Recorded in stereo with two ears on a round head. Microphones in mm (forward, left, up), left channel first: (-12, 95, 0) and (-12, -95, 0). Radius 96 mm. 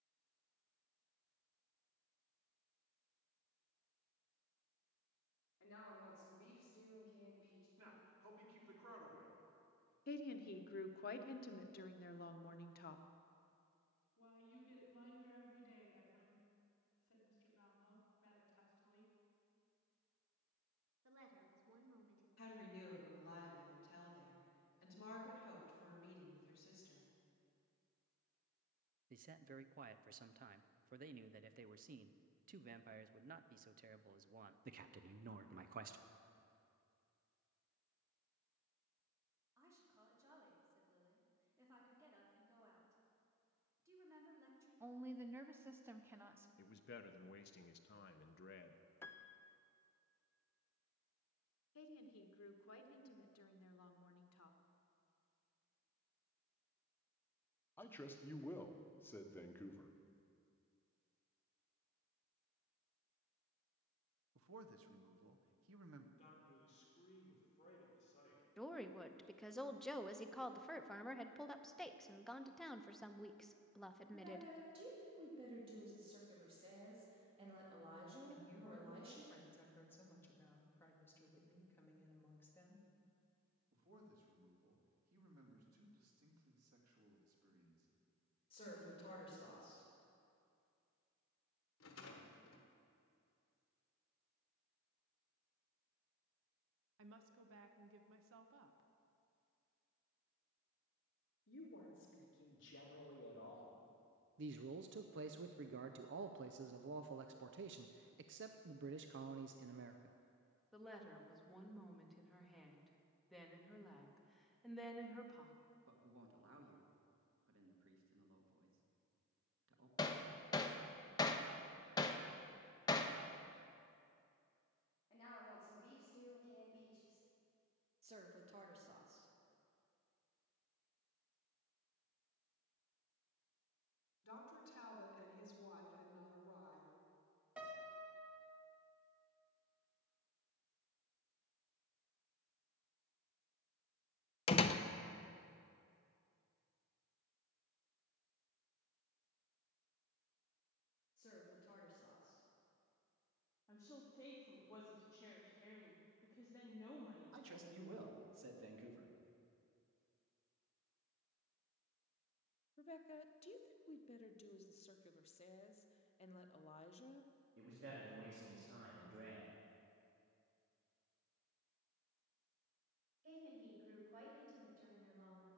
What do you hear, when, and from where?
5.6 s a woman speaking: 70° left (ahead or behind), 3 m; by 7.7 s 20° left (ahead or behind), 3 m
7.8 s a man speaking: 80° right, 3 m
10.1 s a woman speaking: 45° left (ahead or behind), 0.9 m
14.2 s a woman speaking: 75° left (ahead or behind), 4 m
21.1 s a woman speaking: 75° right (ahead or behind), 2 m
22.4 s a woman speaking: 50° left (ahead or behind), 3.5 m
29.1 s a man speaking: 40° right (ahead or behind), 0.5 m
34.6 s a man speaking: 40° right (ahead or behind), 0.6 m
39.6 s a woman speaking: 15° right (ahead or behind), 3 m
44.8 s a woman speaking: 10° right (ahead or behind), 0.8 m
46.6 s a man speaking: 50° left (ahead or behind), 0.6 m
49.0 s a piano: 10° left (ahead or behind), 0.6 m
51.8 s a woman speaking: 70° left (ahead or behind), 1.3 m
57.8 s a man speaking: 10° left (ahead or behind), 0.8 m
64.3 s a man speaking: 70° right (ahead or behind), 1.0 m
66.2 s a man speaking: 35° left (ahead or behind), 3.5 m
68.6 s a woman speaking: centre (ahead or behind), 0.6 m
74.1 s a woman speaking: 25° right (ahead or behind), 2.5 m
78.3 s a woman speaking: 10° left (ahead or behind), 2 m
83.7 s a man speaking: 75° right (ahead or behind), 2.5 m
88.5 s a woman speaking: 30° left (ahead or behind), 5 m
91.8 s a rattle: 65° left (ahead or behind), 1.3 m
97.0 s a woman speaking: 70° right (ahead or behind), 0.9 m
101.5 s a man speaking: 60° left (ahead or behind), 3.5 m
104.4 s a man speaking: 60° right (ahead or behind), 0.6 m
110.7 s a woman speaking: centre (ahead or behind), 1.7 m
115.9 s a man speaking: 65° right (ahead or behind), 1.6 m
120.0 s hammering: 20° left (ahead or behind), 0.7 m
125.1 s a woman speaking: 30° left (ahead or behind), 3.5 m
128.0 s a woman speaking: 30° right (ahead or behind), 1.8 m
134.2 s a woman speaking: 75° left (ahead or behind), 3 m
137.6 s a piano: 5° right (ahead or behind), 1.7 m
144.5 s a door slam: 25° left (ahead or behind), 0.5 m
151.2 s a woman speaking: 40° left (ahead or behind), 2 m
153.7 s a woman speaking: 15° left (ahead or behind), 2 m
157.3 s a man speaking: 70° right (ahead or behind), 1.9 m
162.8 s a woman speaking: 30° left (ahead or behind), 0.8 m
167.6 s a man speaking: 60° right (ahead or behind), 2 m
173.2 s a woman speaking: 40° right (ahead or behind), 6 m